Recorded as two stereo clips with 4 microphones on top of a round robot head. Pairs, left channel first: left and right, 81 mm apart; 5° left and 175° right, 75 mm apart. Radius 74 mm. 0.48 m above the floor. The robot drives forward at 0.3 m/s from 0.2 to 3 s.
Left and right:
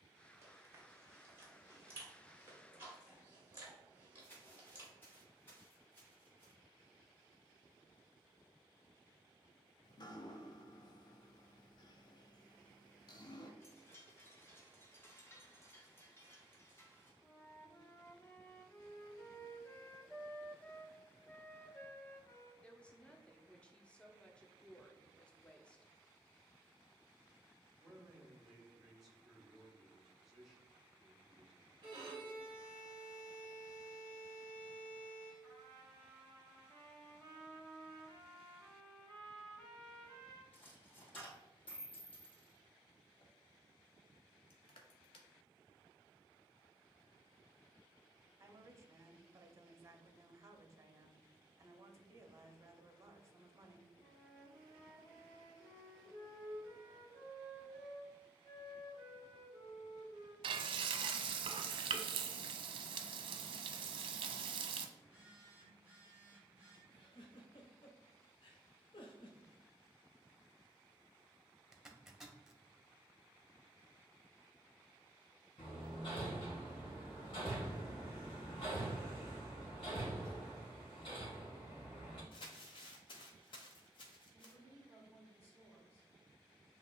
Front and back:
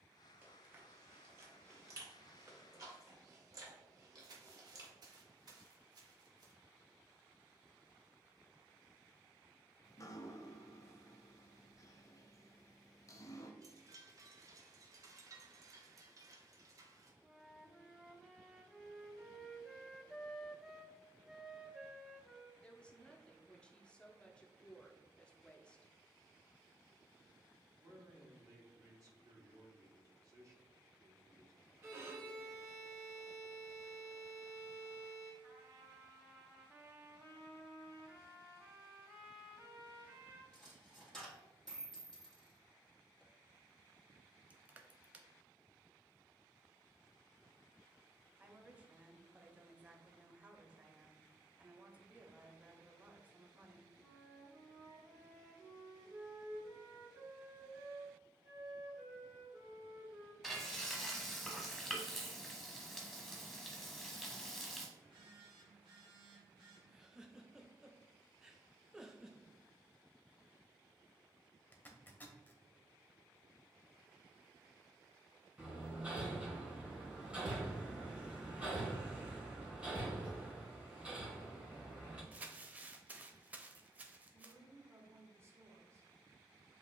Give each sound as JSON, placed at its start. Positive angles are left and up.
{"t": 0.4, "sound": "chewing", "azimuth_deg": -120, "distance_m": 1.3}
{"t": 4.2, "sound": "crumpling", "azimuth_deg": 160, "distance_m": 1.2}
{"t": 9.8, "sound": "dripping", "azimuth_deg": 55, "distance_m": 0.6}
{"t": 13.6, "sound": "a chime", "azimuth_deg": 150, "distance_m": 0.9}
{"t": 17.2, "sound": "a flute", "azimuth_deg": 100, "distance_m": 0.7}
{"t": 22.6, "sound": "a woman speaking", "azimuth_deg": 45, "distance_m": 0.7}
{"t": 27.8, "sound": "a man speaking", "azimuth_deg": -175, "distance_m": 1.9}
{"t": 31.8, "sound": "a violin", "azimuth_deg": -125, "distance_m": 1.7}
{"t": 35.4, "sound": "a trumpet", "azimuth_deg": 160, "distance_m": 1.9}
{"t": 40.5, "sound": "a dropped coin", "azimuth_deg": 90, "distance_m": 2.0}
{"t": 44.5, "sound": "crushing", "azimuth_deg": 120, "distance_m": 0.6}
{"t": 48.4, "sound": "a woman speaking", "azimuth_deg": -110, "distance_m": 0.8}
{"t": 54.0, "sound": "a flute", "azimuth_deg": -160, "distance_m": 1.7}
{"t": 60.4, "sound": "frying", "azimuth_deg": -80, "distance_m": 0.6}
{"t": 65.0, "sound": "a phone buzzing", "azimuth_deg": -160, "distance_m": 1.6}
{"t": 66.9, "sound": "a giggle", "azimuth_deg": 105, "distance_m": 0.7}
{"t": 71.7, "sound": "a zipper", "azimuth_deg": -10, "distance_m": 0.8}
{"t": 75.6, "sound": "hammering", "azimuth_deg": 115, "distance_m": 2.0}
{"t": 82.3, "sound": "crumpling", "azimuth_deg": 120, "distance_m": 0.7}
{"t": 84.3, "sound": "a woman speaking", "azimuth_deg": 150, "distance_m": 1.6}